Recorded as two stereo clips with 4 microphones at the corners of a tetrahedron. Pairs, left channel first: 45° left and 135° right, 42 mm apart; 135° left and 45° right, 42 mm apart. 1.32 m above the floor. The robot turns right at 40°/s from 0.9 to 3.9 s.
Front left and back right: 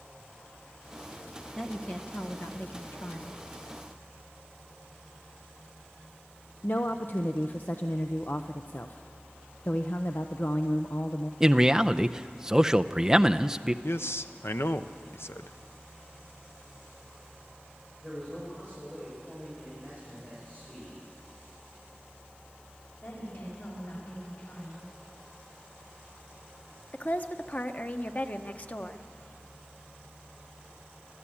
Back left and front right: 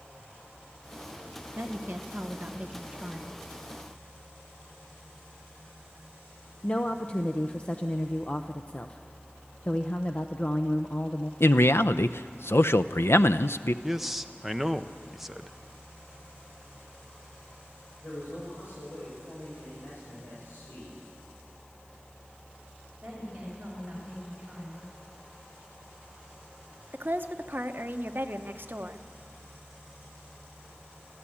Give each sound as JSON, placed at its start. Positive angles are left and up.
{"t": 1.6, "sound": "a woman speaking", "azimuth_deg": -30, "distance_m": 1.6}
{"t": 6.6, "sound": "a woman speaking", "azimuth_deg": 80, "distance_m": 0.8}
{"t": 11.4, "sound": "a man speaking", "azimuth_deg": 150, "distance_m": 0.6}
{"t": 13.8, "sound": "a man speaking", "azimuth_deg": 40, "distance_m": 0.7}
{"t": 18.0, "sound": "a man speaking", "azimuth_deg": 115, "distance_m": 7.5}
{"t": 23.0, "sound": "a woman speaking", "azimuth_deg": 30, "distance_m": 5.5}
{"t": 26.9, "sound": "a woman speaking", "azimuth_deg": -5, "distance_m": 0.9}